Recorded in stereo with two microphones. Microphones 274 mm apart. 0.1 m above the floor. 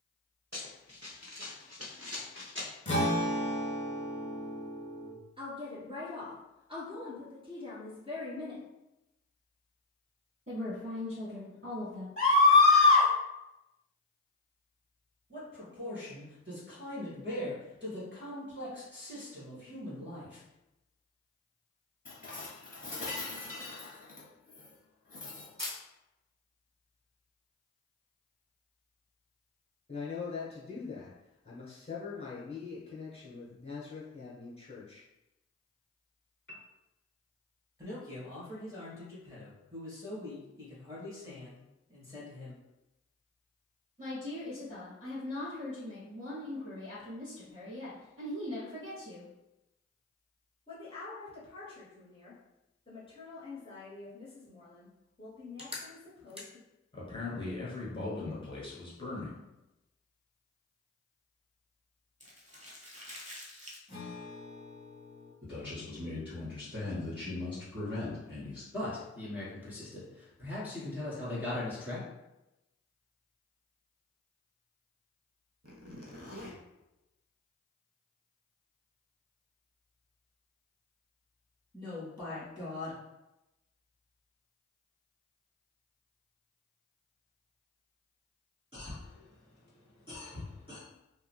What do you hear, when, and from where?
0.5 s running footsteps: 70° right (ahead or behind), 0.8 m; by 2.7 s 45° right (ahead or behind), 1.1 m
2.9 s a guitar: 25° left (ahead or behind), 1.0 m
5.4 s a woman speaking: 20° right (ahead or behind), 1.4 m
10.5 s a woman speaking: 55° right (ahead or behind), 1.9 m
12.2 s a scream: 55° right (ahead or behind), 2.0 m
15.3 s a man speaking: 45° right (ahead or behind), 1.9 m
22.1 s dishes clattering: 35° left (ahead or behind), 1.0 m
25.6 s a camera shutter: 75° right (ahead or behind), 1.3 m
29.9 s a man speaking: 25° left (ahead or behind), 1.3 m
36.5 s a piano: 40° left (ahead or behind), 0.5 m
37.8 s a man speaking: 15° right (ahead or behind), 1.8 m
44.0 s a woman speaking: 50° right (ahead or behind), 1.9 m
50.7 s a woman speaking: 20° left (ahead or behind), 1.1 m
55.6 s crushing: 20° right (ahead or behind), 0.8 m
56.9 s a man speaking: 20° left (ahead or behind), 1.1 m
62.2 s crumpling: 65° right (ahead or behind), 0.7 m
63.9 s a guitar: 25° right (ahead or behind), 1.7 m
65.4 s a man speaking: 45° right (ahead or behind), 1.8 m
68.7 s a man speaking: 5° right (ahead or behind), 1.3 m
75.6 s a zipper: 60° right (ahead or behind), 0.8 m
81.7 s a woman speaking: 15° right (ahead or behind), 2.0 m
88.7 s a cough: 20° right (ahead or behind), 1.6 m